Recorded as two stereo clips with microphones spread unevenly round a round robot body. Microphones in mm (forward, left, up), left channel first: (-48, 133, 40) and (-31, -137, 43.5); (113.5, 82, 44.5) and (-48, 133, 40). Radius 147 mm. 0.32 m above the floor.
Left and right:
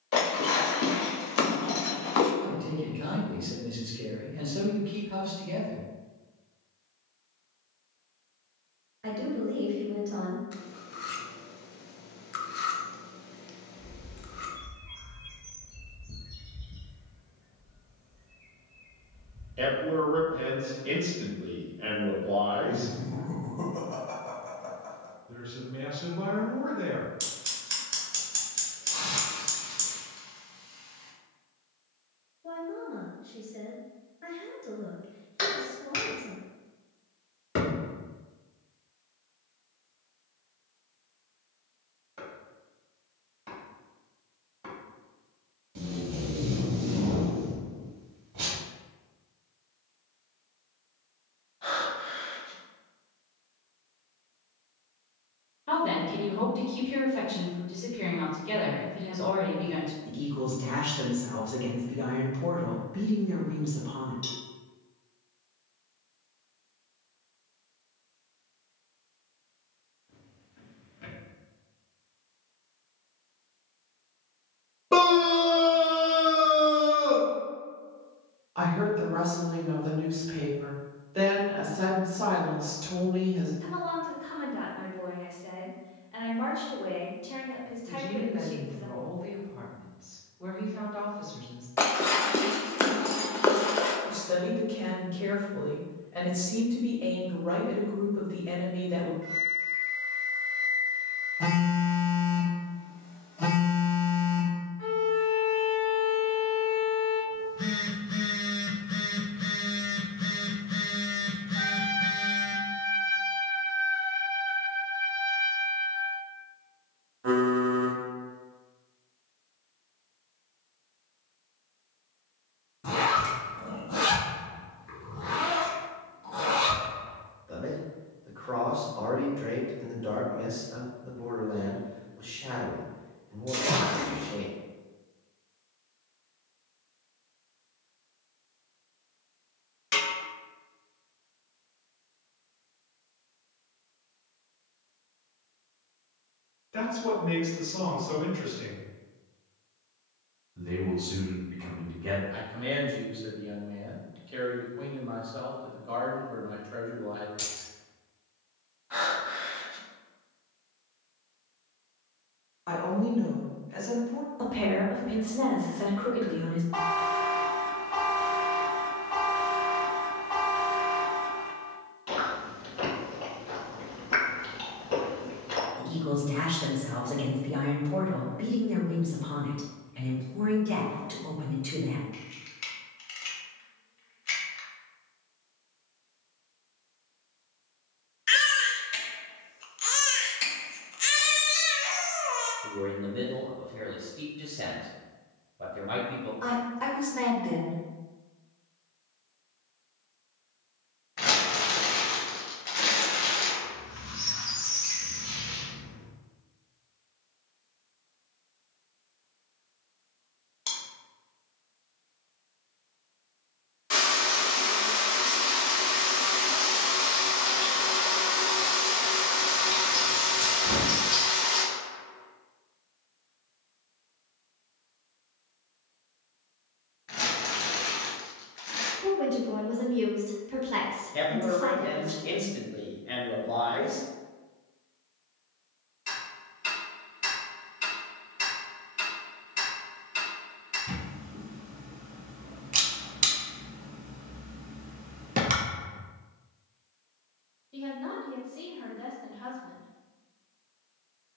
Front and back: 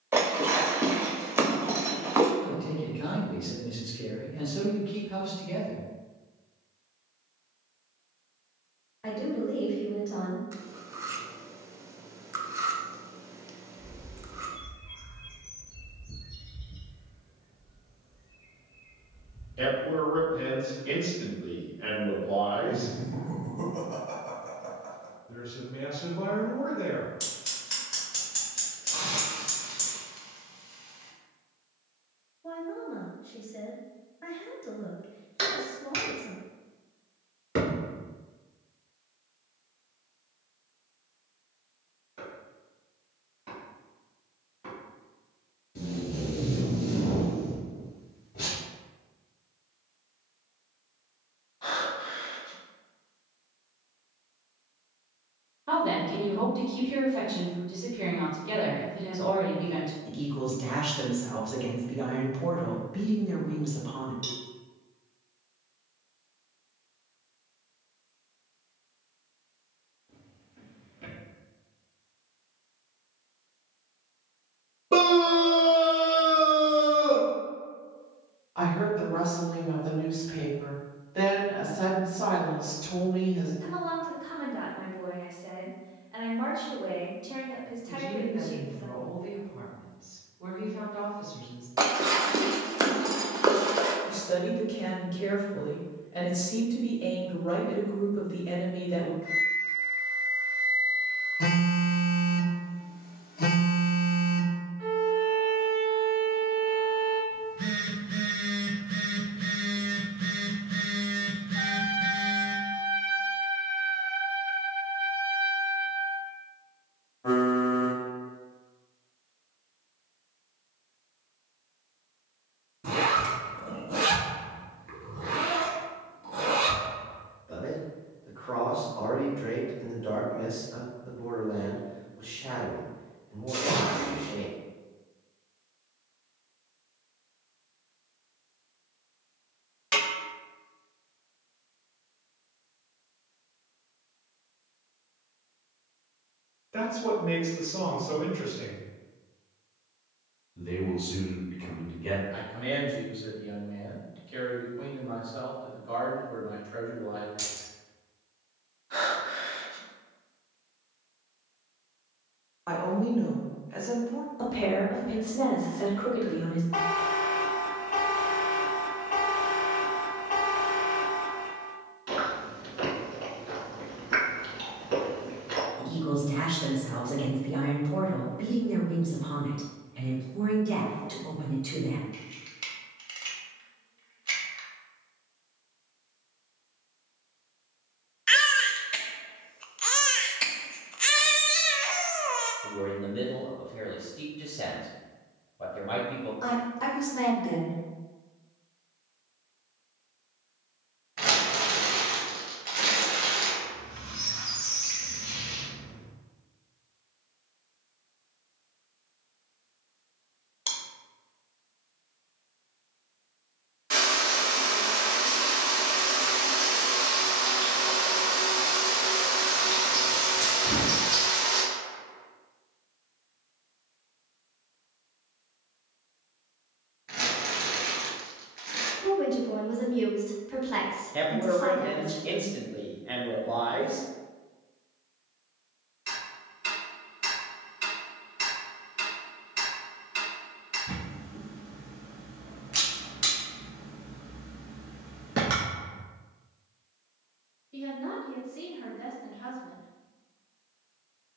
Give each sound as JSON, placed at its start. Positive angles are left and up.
{"t": 0.1, "sound": "dishes clattering", "azimuth_deg": 90, "distance_m": 0.8}
{"t": 2.4, "sound": "a man speaking", "azimuth_deg": -115, "distance_m": 1.1}
{"t": 9.0, "sound": "a woman speaking", "azimuth_deg": -105, "distance_m": 1.2}
{"t": 10.5, "sound": "cutlery clinking", "azimuth_deg": 100, "distance_m": 0.5}
{"t": 13.8, "sound": "a bird", "azimuth_deg": -60, "distance_m": 0.8}
{"t": 19.6, "sound": "a man speaking", "azimuth_deg": -140, "distance_m": 1.3}
{"t": 22.7, "sound": "laughter", "azimuth_deg": 155, "distance_m": 1.3}
{"t": 25.3, "sound": "a man speaking", "azimuth_deg": -45, "distance_m": 1.0}
{"t": 27.2, "sound": "scissors", "azimuth_deg": -105, "distance_m": 1.0}
{"t": 28.9, "sound": "a hiss", "azimuth_deg": 35, "distance_m": 1.4}
{"t": 32.4, "sound": "a woman speaking", "azimuth_deg": 55, "distance_m": 1.3}
{"t": 35.4, "sound": "a clap", "azimuth_deg": 140, "distance_m": 1.2}
{"t": 37.5, "sound": "a thud", "azimuth_deg": 135, "distance_m": 1.9}
{"t": 42.2, "sound": "chopping", "azimuth_deg": -150, "distance_m": 1.6}
{"t": 45.8, "sound": "tape being pulled", "azimuth_deg": -65, "distance_m": 0.7}
{"t": 51.6, "sound": "breathing", "azimuth_deg": 35, "distance_m": 1.1}
{"t": 55.7, "sound": "a woman speaking", "azimuth_deg": 125, "distance_m": 1.5}
{"t": 60.0, "sound": "a woman speaking", "azimuth_deg": 75, "distance_m": 1.5}
{"t": 64.2, "sound": "a cowbell", "azimuth_deg": 125, "distance_m": 0.8}
{"t": 70.1, "sound": "a drawer", "azimuth_deg": 115, "distance_m": 1.4}
{"t": 74.9, "sound": "a scream", "azimuth_deg": 180, "distance_m": 1.1}
{"t": 78.5, "sound": "a woman speaking", "azimuth_deg": -145, "distance_m": 1.1}
{"t": 83.6, "sound": "a woman speaking", "azimuth_deg": 130, "distance_m": 1.1}
{"t": 87.9, "sound": "a woman speaking", "azimuth_deg": -175, "distance_m": 1.9}
{"t": 91.8, "sound": "dishes clattering", "azimuth_deg": 160, "distance_m": 0.5}
{"t": 94.0, "sound": "a woman speaking", "azimuth_deg": 25, "distance_m": 1.1}
{"t": 99.2, "sound": "a flute", "azimuth_deg": 5, "distance_m": 0.7}
{"t": 101.4, "sound": "a phone buzzing", "azimuth_deg": 10, "distance_m": 0.5}
{"t": 104.8, "sound": "a violin", "azimuth_deg": -160, "distance_m": 1.9}
{"t": 107.3, "sound": "a phone buzzing", "azimuth_deg": 170, "distance_m": 0.5}
{"t": 111.5, "sound": "a trumpet", "azimuth_deg": 150, "distance_m": 1.4}
{"t": 117.2, "sound": "typing on a keyboard", "azimuth_deg": -80, "distance_m": 0.7}
{"t": 122.8, "sound": "a zipper", "azimuth_deg": 130, "distance_m": 1.5}
{"t": 127.5, "sound": "a man speaking", "azimuth_deg": -150, "distance_m": 1.4}
{"t": 133.5, "sound": "a splash", "azimuth_deg": -135, "distance_m": 0.9}
{"t": 139.9, "sound": "a snare drum", "azimuth_deg": 65, "distance_m": 1.5}
{"t": 146.7, "sound": "a man speaking", "azimuth_deg": 90, "distance_m": 1.8}
{"t": 150.6, "sound": "a man speaking", "azimuth_deg": -20, "distance_m": 1.2}
{"t": 152.3, "sound": "a man speaking", "azimuth_deg": -150, "distance_m": 1.2}
{"t": 157.4, "sound": "keys jangling", "azimuth_deg": 140, "distance_m": 0.6}
{"t": 158.9, "sound": "breathing", "azimuth_deg": -170, "distance_m": 1.8}
{"t": 162.7, "sound": "a woman speaking", "azimuth_deg": 90, "distance_m": 1.3}
{"t": 164.4, "sound": "a woman speaking", "azimuth_deg": 20, "distance_m": 1.1}
{"t": 166.7, "sound": "a buzzer", "azimuth_deg": 20, "distance_m": 0.5}
{"t": 172.1, "sound": "chewing", "azimuth_deg": 160, "distance_m": 1.4}
{"t": 175.8, "sound": "a woman speaking", "azimuth_deg": 170, "distance_m": 1.3}
{"t": 182.1, "sound": "a camera shutter", "azimuth_deg": 105, "distance_m": 1.0}
{"t": 188.3, "sound": "a baby crying", "azimuth_deg": 65, "distance_m": 0.5}
{"t": 192.6, "sound": "a man speaking", "azimuth_deg": -50, "distance_m": 1.3}
{"t": 196.4, "sound": "a woman speaking", "azimuth_deg": 20, "distance_m": 1.0}
{"t": 201.2, "sound": "crumpling", "azimuth_deg": 145, "distance_m": 1.0}
{"t": 203.6, "sound": "a squeak", "azimuth_deg": 130, "distance_m": 1.9}
{"t": 205.1, "sound": "tearing paper", "azimuth_deg": -20, "distance_m": 1.0}
{"t": 210.7, "sound": "chewing", "azimuth_deg": 30, "distance_m": 0.8}
{"t": 213.9, "sound": "frying", "azimuth_deg": 150, "distance_m": 1.9}
{"t": 220.6, "sound": "a whoosh", "azimuth_deg": -95, "distance_m": 0.7}
{"t": 227.1, "sound": "crumpling", "azimuth_deg": 130, "distance_m": 1.1}
{"t": 229.0, "sound": "a woman speaking", "azimuth_deg": -110, "distance_m": 0.9}
{"t": 231.1, "sound": "a man speaking", "azimuth_deg": 90, "distance_m": 1.0}
{"t": 236.1, "sound": "ticking", "azimuth_deg": 155, "distance_m": 1.6}
{"t": 240.9, "sound": "a camera shutter", "azimuth_deg": -150, "distance_m": 0.6}
{"t": 247.7, "sound": "a woman speaking", "azimuth_deg": 165, "distance_m": 1.8}